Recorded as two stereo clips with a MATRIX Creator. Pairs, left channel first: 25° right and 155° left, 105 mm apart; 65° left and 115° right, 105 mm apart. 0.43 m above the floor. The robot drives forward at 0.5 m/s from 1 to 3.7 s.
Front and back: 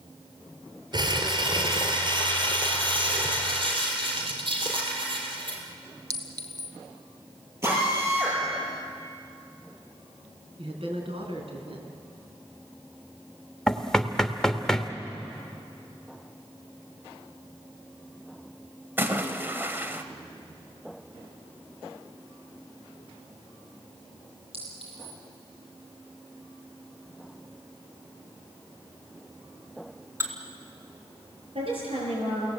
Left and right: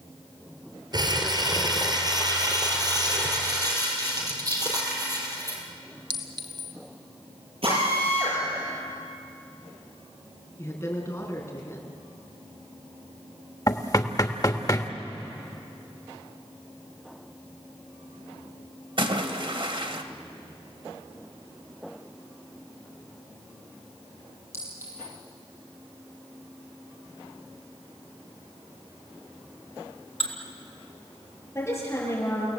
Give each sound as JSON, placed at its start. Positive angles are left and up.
{"t": 0.9, "sound": "crumpling", "azimuth_deg": -160, "distance_m": 2.5}
{"t": 6.1, "sound": "a clink", "azimuth_deg": -155, "distance_m": 1.7}
{"t": 7.6, "sound": "a drill", "azimuth_deg": -140, "distance_m": 9.5}
{"t": 10.6, "sound": "a woman speaking", "azimuth_deg": 130, "distance_m": 4.5}
{"t": 13.7, "sound": "knocking", "azimuth_deg": 60, "distance_m": 1.2}
{"t": 19.0, "sound": "a splash", "azimuth_deg": -135, "distance_m": 1.5}
{"t": 24.5, "sound": "a clink", "azimuth_deg": -175, "distance_m": 7.5}
{"t": 30.2, "sound": "dishes clattering", "azimuth_deg": 90, "distance_m": 3.0}
{"t": 31.6, "sound": "a woman speaking", "azimuth_deg": 135, "distance_m": 8.0}